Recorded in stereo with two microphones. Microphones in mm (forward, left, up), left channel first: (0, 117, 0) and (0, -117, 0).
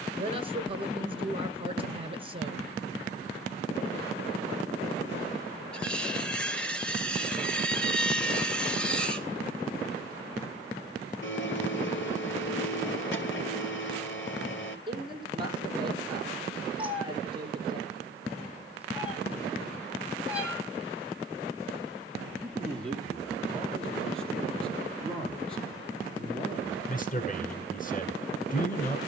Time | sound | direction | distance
0.2 | a man speaking | 25° right (ahead or behind) | 1.8 m
5.7 | cutlery clinking | 5° left (ahead or behind) | 1.6 m
11.2 | a blender | 55° left (ahead or behind) | 3 m
14.9 | a man speaking | 20° right (ahead or behind) | 6.5 m
16.8 | a cat meowing | 5° right (ahead or behind) | 2.5 m
22.4 | a man speaking | 5° left (ahead or behind) | 5 m
26.9 | a man speaking | 35° left (ahead or behind) | 1.7 m